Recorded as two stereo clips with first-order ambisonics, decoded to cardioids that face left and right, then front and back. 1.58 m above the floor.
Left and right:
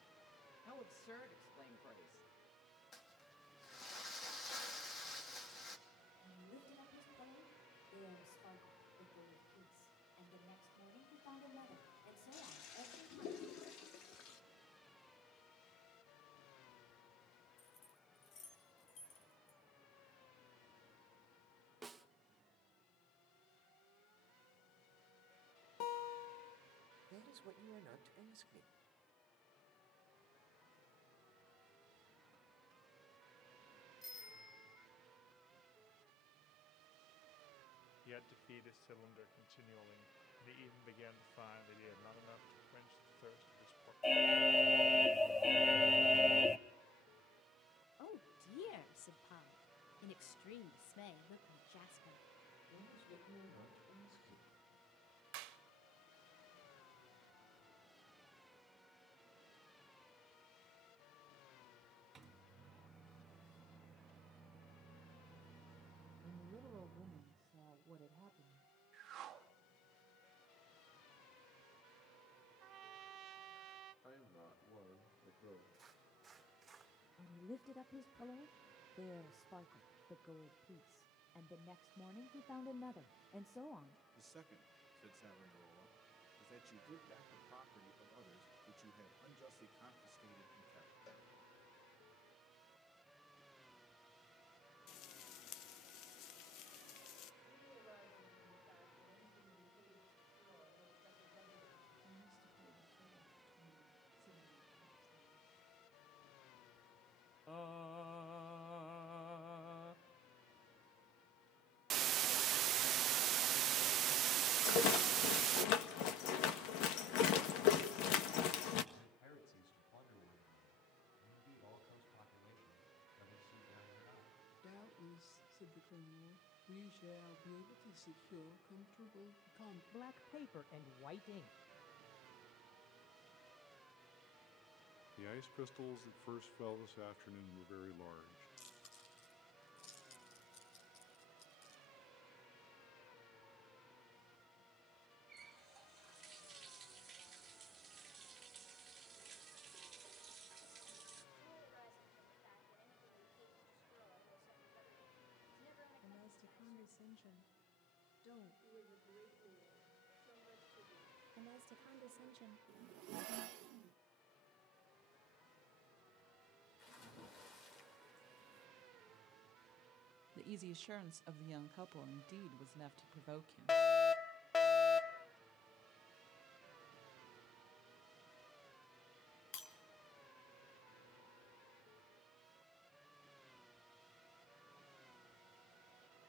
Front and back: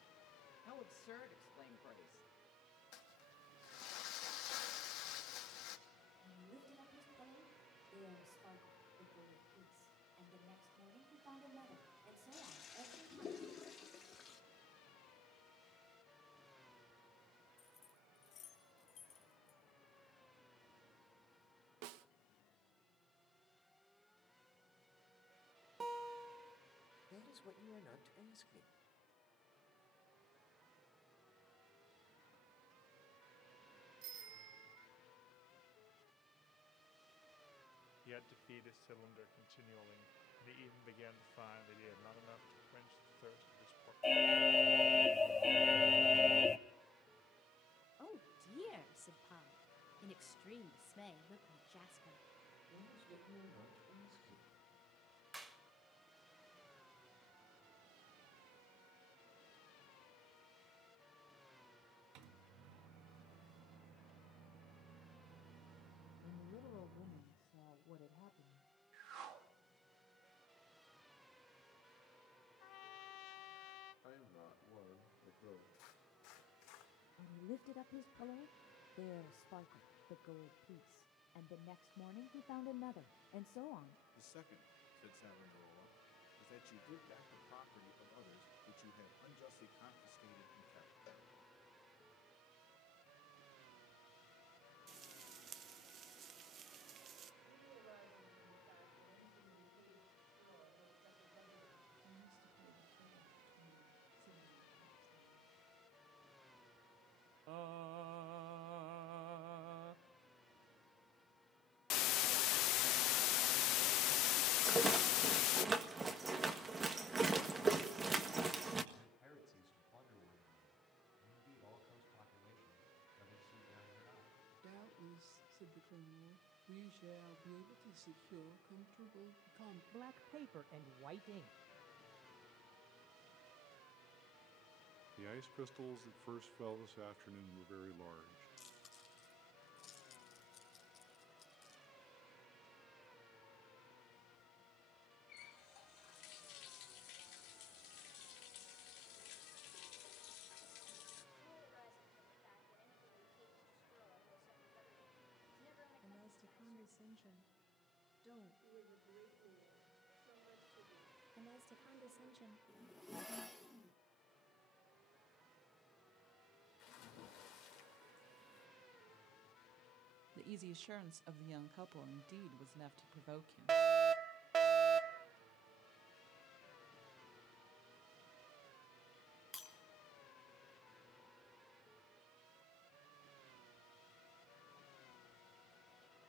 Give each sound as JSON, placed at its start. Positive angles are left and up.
{"t": 0.7, "sound": "a woman speaking", "azimuth_deg": 30, "distance_m": 2.0}
{"t": 2.9, "sound": "crumpling", "azimuth_deg": 25, "distance_m": 3.0}
{"t": 6.2, "sound": "a woman speaking", "azimuth_deg": 110, "distance_m": 5.5}
{"t": 12.3, "sound": "a toilet flushing", "azimuth_deg": 65, "distance_m": 1.9}
{"t": 17.6, "sound": "keys jangling", "azimuth_deg": 50, "distance_m": 3.0}
{"t": 21.8, "sound": "a snare drum", "azimuth_deg": -170, "distance_m": 0.9}
{"t": 25.8, "sound": "a guitar", "azimuth_deg": 110, "distance_m": 2.5}
{"t": 27.1, "sound": "a man speaking", "azimuth_deg": -70, "distance_m": 1.6}
{"t": 34.0, "sound": "a bicycle bell", "azimuth_deg": 155, "distance_m": 5.5}
{"t": 38.0, "sound": "a man speaking", "azimuth_deg": 45, "distance_m": 0.8}
{"t": 44.0, "sound": "an alarm", "azimuth_deg": 50, "distance_m": 0.7}
{"t": 48.0, "sound": "a woman speaking", "azimuth_deg": 80, "distance_m": 1.0}
{"t": 52.7, "sound": "a man speaking", "azimuth_deg": 125, "distance_m": 5.0}
{"t": 55.3, "sound": "a clap", "azimuth_deg": -100, "distance_m": 1.6}
{"t": 62.1, "sound": "a microwave", "azimuth_deg": -165, "distance_m": 1.4}
{"t": 66.2, "sound": "a woman speaking", "azimuth_deg": -20, "distance_m": 1.2}
{"t": 68.9, "sound": "a whoosh", "azimuth_deg": -145, "distance_m": 1.9}
{"t": 72.6, "sound": "a trumpet", "azimuth_deg": -35, "distance_m": 1.0}
{"t": 74.0, "sound": "a man speaking", "azimuth_deg": 20, "distance_m": 2.5}
{"t": 75.7, "sound": "footsteps", "azimuth_deg": -15, "distance_m": 3.5}
{"t": 77.2, "sound": "a woman speaking", "azimuth_deg": 10, "distance_m": 0.6}
{"t": 84.2, "sound": "a man speaking", "azimuth_deg": 0, "distance_m": 2.5}
{"t": 91.1, "sound": "a cowbell", "azimuth_deg": 30, "distance_m": 2.0}
{"t": 94.9, "sound": "frying", "azimuth_deg": 125, "distance_m": 0.7}
{"t": 97.4, "sound": "a woman speaking", "azimuth_deg": 180, "distance_m": 7.0}
{"t": 102.0, "sound": "a woman speaking", "azimuth_deg": -175, "distance_m": 3.0}
{"t": 107.5, "sound": "singing", "azimuth_deg": 160, "distance_m": 1.0}
{"t": 111.9, "sound": "a hiss", "azimuth_deg": -35, "distance_m": 0.7}
{"t": 114.7, "sound": "a rattle", "azimuth_deg": 105, "distance_m": 1.7}
{"t": 118.9, "sound": "a man speaking", "azimuth_deg": 85, "distance_m": 9.5}
{"t": 124.6, "sound": "a woman speaking", "azimuth_deg": 145, "distance_m": 1.5}
{"t": 129.9, "sound": "a man speaking", "azimuth_deg": 135, "distance_m": 0.5}
{"t": 135.2, "sound": "a man speaking", "azimuth_deg": 120, "distance_m": 0.5}
{"t": 138.6, "sound": "chewing", "azimuth_deg": 60, "distance_m": 9.0}
{"t": 145.3, "sound": "a running tap", "azimuth_deg": -15, "distance_m": 3.0}
{"t": 151.3, "sound": "a woman speaking", "azimuth_deg": 75, "distance_m": 5.5}
{"t": 156.0, "sound": "a woman speaking", "azimuth_deg": 90, "distance_m": 2.0}
{"t": 158.6, "sound": "a woman speaking", "azimuth_deg": -170, "distance_m": 4.0}
{"t": 161.4, "sound": "a woman speaking", "azimuth_deg": -105, "distance_m": 1.0}
{"t": 162.7, "sound": "a zipper", "azimuth_deg": -90, "distance_m": 1.2}
{"t": 166.8, "sound": "a splash", "azimuth_deg": 40, "distance_m": 3.5}
{"t": 170.3, "sound": "a woman speaking", "azimuth_deg": -140, "distance_m": 0.6}
{"t": 173.7, "sound": "a fire alarm", "azimuth_deg": 145, "distance_m": 0.5}
{"t": 179.5, "sound": "breaking glass", "azimuth_deg": 90, "distance_m": 3.5}